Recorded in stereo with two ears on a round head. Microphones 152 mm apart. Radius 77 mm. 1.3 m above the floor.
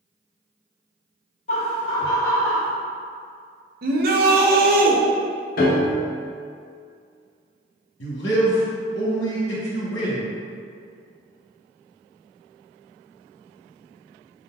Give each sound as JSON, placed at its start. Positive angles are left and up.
{"t": 1.5, "sound": "laughter", "side_deg": 45, "distance_m": 1.2}
{"t": 3.8, "sound": "a shout", "side_deg": -60, "distance_m": 0.7}
{"t": 5.6, "sound": "a piano", "side_deg": 60, "distance_m": 0.7}
{"t": 8.0, "sound": "a man speaking", "side_deg": 85, "distance_m": 1.1}